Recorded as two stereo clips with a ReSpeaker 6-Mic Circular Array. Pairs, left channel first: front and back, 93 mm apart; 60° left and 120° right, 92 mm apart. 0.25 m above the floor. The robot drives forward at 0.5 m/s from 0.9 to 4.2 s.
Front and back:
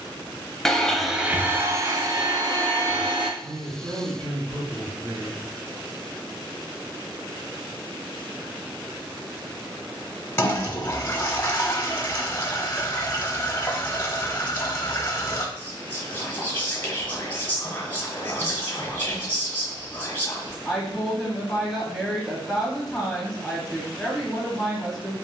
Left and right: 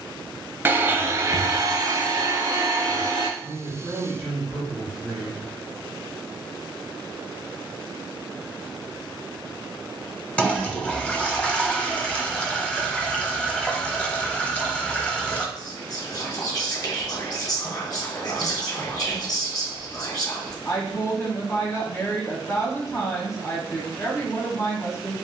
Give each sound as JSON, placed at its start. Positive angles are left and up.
{"t": 0.7, "sound": "a blender", "azimuth_deg": -80, "distance_m": 0.6}
{"t": 3.4, "sound": "a man speaking", "azimuth_deg": -165, "distance_m": 1.8}
{"t": 10.4, "sound": "a toilet flushing", "azimuth_deg": 0, "distance_m": 0.7}
{"t": 15.6, "sound": "whispering", "azimuth_deg": 55, "distance_m": 1.4}
{"t": 20.6, "sound": "a woman speaking", "azimuth_deg": 85, "distance_m": 1.4}